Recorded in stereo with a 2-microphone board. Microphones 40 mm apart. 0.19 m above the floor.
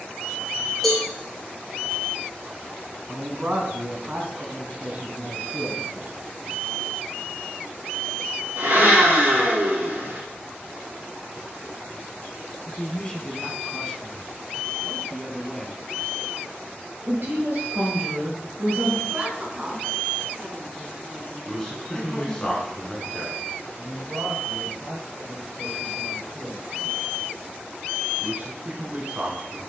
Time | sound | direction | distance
0.8 | a cowbell | centre (ahead or behind) | 3 m
3.1 | a man speaking | 40° right (ahead or behind) | 1.4 m
8.6 | a blender | 65° right (ahead or behind) | 4 m
12.7 | a man speaking | 15° left (ahead or behind) | 1.2 m
17.1 | a woman speaking | 55° right (ahead or behind) | 4 m
19.1 | a woman speaking | 30° right (ahead or behind) | 2.5 m
21.5 | a man speaking | 15° left (ahead or behind) | 2.5 m
23.8 | a man speaking | 55° right (ahead or behind) | 4 m
28.2 | a man speaking | 35° right (ahead or behind) | 1.8 m